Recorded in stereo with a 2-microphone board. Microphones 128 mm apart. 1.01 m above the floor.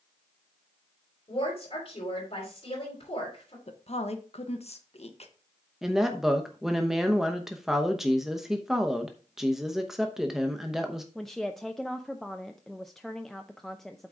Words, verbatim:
Warts are cured by stealing pork from. But Polly couldn't speak. In that book, when a man wanted to follow Jesus, he followed. Jesus accepted him, and that was. When she had taken off her bonnet and was turning out the contents of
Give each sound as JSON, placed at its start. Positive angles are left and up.
{"t": 1.3, "sound": "a woman speaking", "side_deg": 45, "distance_m": 4.5}
{"t": 3.7, "sound": "a woman speaking", "side_deg": 55, "distance_m": 1.1}
{"t": 5.8, "sound": "a woman speaking", "side_deg": -5, "distance_m": 0.9}
{"t": 11.2, "sound": "a woman speaking", "side_deg": 0, "distance_m": 0.5}